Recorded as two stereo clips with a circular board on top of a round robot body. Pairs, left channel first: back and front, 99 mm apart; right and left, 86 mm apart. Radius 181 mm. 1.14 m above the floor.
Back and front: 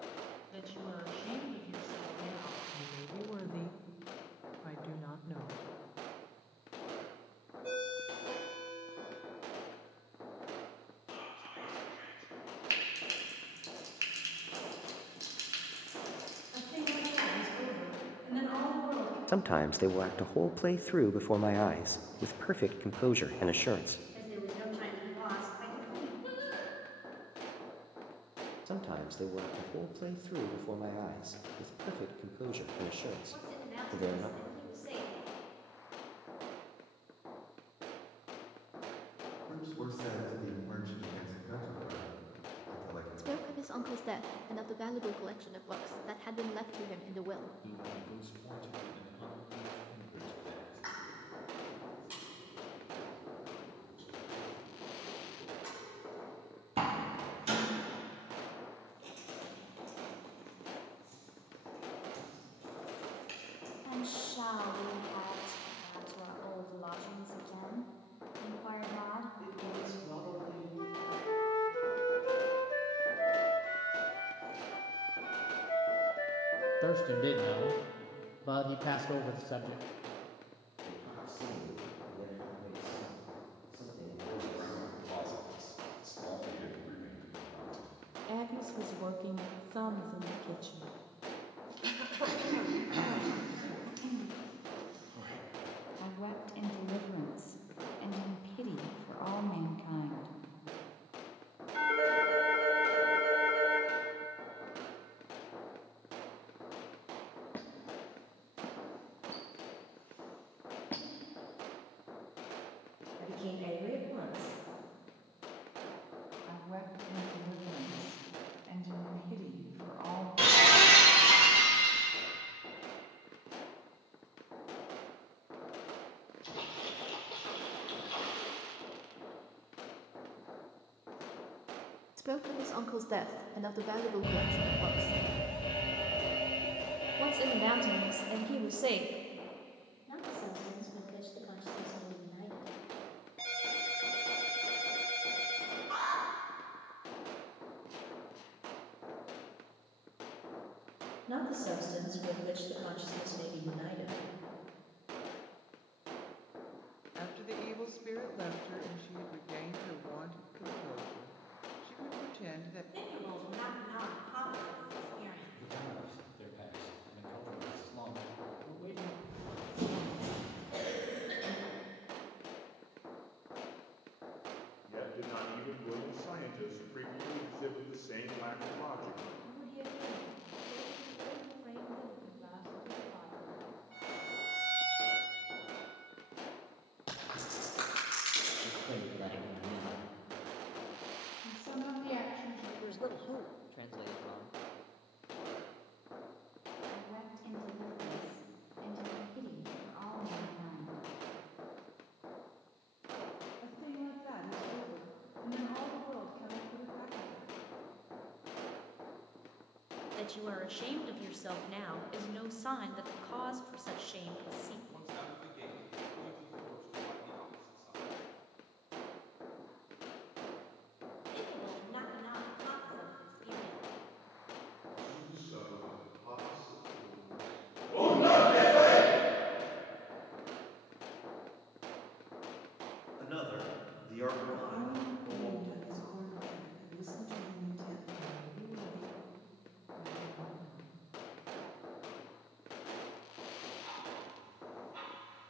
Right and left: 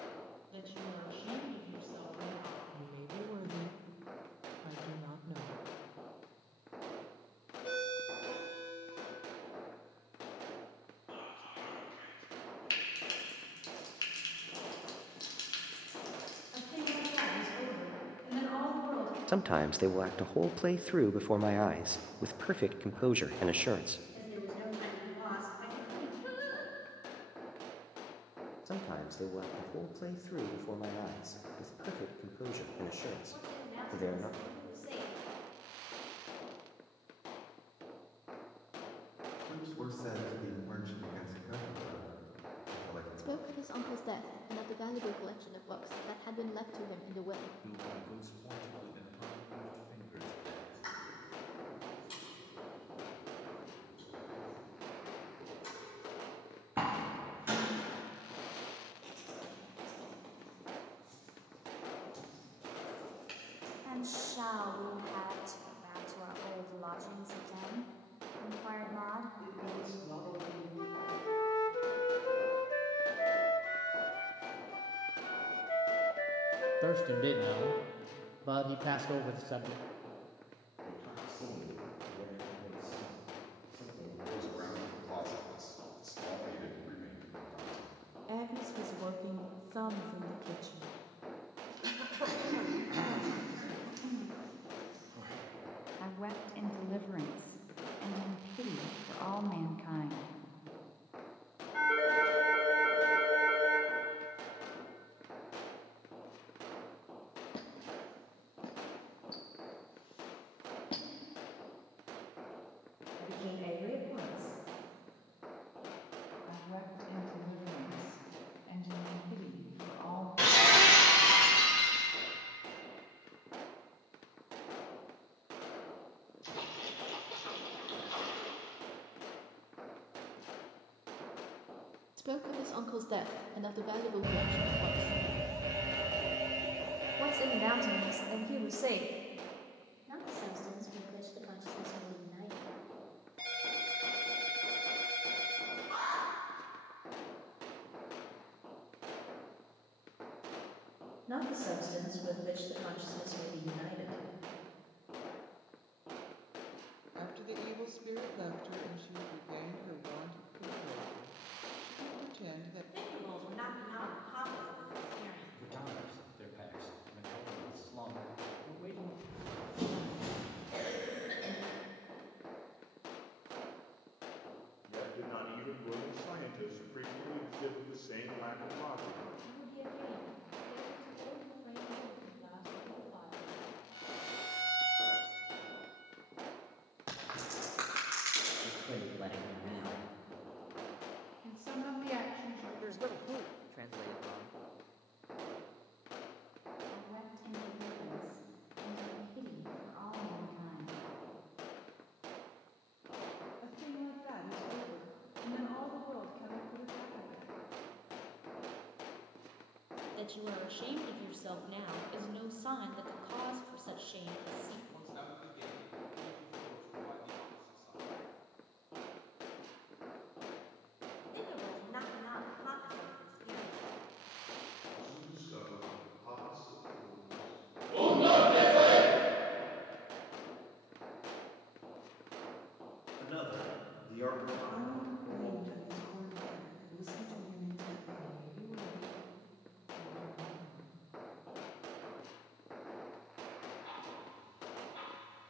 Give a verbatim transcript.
that you are ashamed of yourself now. You may be worthy, I do not know. A thing like that is over, and then all the world... Sometimes they will act a whole play through before my eyes, with perfect composure and assurance. As there was no time to be lost, I concluded... Sometimes they will act a whole play through before my eyes, with perfect composure and assurance. What's in that? Very enough. It was safe. Clips were said to be in partnership against the Gun Club. Like he spoke of his uncle's death and of the valuable collection of books that had been left to him in the will. Nobody goes pointing with an unmoved finger to that. And shall we head back to our old lodgings again? Inquired Maud. It was probably... Thurston did know, but he passed over the subject. A proximity where it may stop. Something rose around the closets, a small bearded breathing robot. Abby's was working with thumbs in the kitchen. I wept in deliverance and in pity for all mankind. I became angry at once. I wept in deliverance and in pity for all. Spoke of his uncle's death and of the valuable collection of books. What's in the mountains, and he was safe. Not the substance with which the consciousness may be united. Not the substance with which the consciousness may be united. After the evil spirit left her and she had regained her wonted composure, she would pretend that ignorables were not beyond the pocket of this experience. The dollars, their packs, and a couple of the slum were waiting. Yet did not even brilliant scientists frequently exhibit the same lack of logic? It would be a pity. You couldn't let him win. And some of the actions you... There's little hope, translated Mom. I wept in deliverance and in pity for all mankind. A thing like that is over, and then all the world cannot put it back again. That you are ashamed of yourself now is no sign that the cause for such shame is secret. Once out of the game, you need to forge toward the opposite side. Ignorance will not be not the pockets of this experience. To discover the opposite forms. Oh, not this way! Another, the art of time, belonged to his courtesan, listened to him intently.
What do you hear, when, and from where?
0.5 s a woman speaking: 85° left, 2.5 m
2.7 s a woman speaking: 105° left, 0.8 m
7.6 s a ringtone: 70° right, 4 m
11.1 s whispering: 80° right, 3 m
12.7 s frying: 55° right, 1.7 m
16.5 s a woman speaking: 25° right, 5 m
19.3 s a man speaking: 145° left, 0.6 m
24.1 s a woman speaking: 80° right, 3.5 m
26.2 s singing: 150° right, 1.5 m
28.7 s a man speaking: 35° right, 0.6 m
33.3 s a woman speaking: 85° right, 4.5 m
39.5 s a man speaking: 130° right, 3.5 m
43.2 s a woman speaking: 80° right, 0.6 m
47.6 s a man speaking: 145° right, 1.5 m
50.7 s a pop: 75° right, 3 m
56.8 s a door slam: 20° left, 1.5 m
58.9 s writing: straight ahead, 3.5 m
63.9 s a woman speaking: 145° left, 1.1 m
69.4 s a man speaking: 70° right, 4 m
70.8 s a flute: 130° right, 0.5 m
76.8 s a man speaking: 130° left, 0.5 m
80.8 s a man speaking: 25° right, 3 m
84.2 s a man speaking: 135° right, 3.5 m
88.3 s a woman speaking: 45° left, 0.6 m
91.7 s throat clearing: 45° left, 0.9 m
96.0 s a woman speaking: 160° right, 1.0 m
101.7 s a phone ringing: 15° right, 3.5 m
107.5 s a squeak: 105° right, 0.7 m
113.2 s a woman speaking: 15° right, 1.8 m
116.5 s a woman speaking: 60° right, 1.6 m
120.4 s breaking glass: 25° right, 3.5 m
126.4 s a splash: 135° right, 1.9 m
132.2 s a woman speaking: 65° left, 0.7 m
134.2 s an alarm: 135° left, 0.6 m
137.2 s a woman speaking: 35° left, 0.7 m
140.1 s a woman speaking: 140° left, 1.4 m
143.4 s a ringtone: 100° right, 3 m
145.9 s an alarm: 85° right, 4.5 m
151.3 s a woman speaking: 25° left, 2.5 m
157.2 s a woman speaking: 105° left, 0.8 m
162.9 s a woman speaking: 15° right, 4 m
165.5 s a man speaking: 160° right, 2.5 m
169.2 s running footsteps: 10° left, 2.5 m; by 170.6 s straight ahead, 3.5 m
170.7 s a cough: 15° right, 2.5 m
174.9 s a man speaking: 125° right, 1.6 m
179.4 s a woman speaking: 75° right, 2.5 m
183.9 s a violin: 105° right, 0.9 m
187.1 s a crack: 150° left, 0.9 m
188.6 s a man speaking: 20° left, 1.7 m
191.4 s a woman speaking: 160° left, 1.3 m
192.8 s a man speaking: 145° left, 0.6 m
196.9 s a woman speaking: 50° left, 2 m
203.6 s a woman speaking: 130° right, 0.8 m
210.2 s a woman speaking: 85° left, 0.9 m
214.9 s a man speaking: 70° right, 3 m
221.3 s a woman speaking: 145° right, 1.6 m
225.0 s a man speaking: 20° right, 3 m
227.9 s a shout: 115° left, 0.9 m
233.2 s a man speaking: 85° right, 3 m
234.5 s a woman speaking: 25° right, 3.5 m
238.2 s a woman speaking: 20° right, 4.5 m
243.8 s ticking: 70° right, 5 m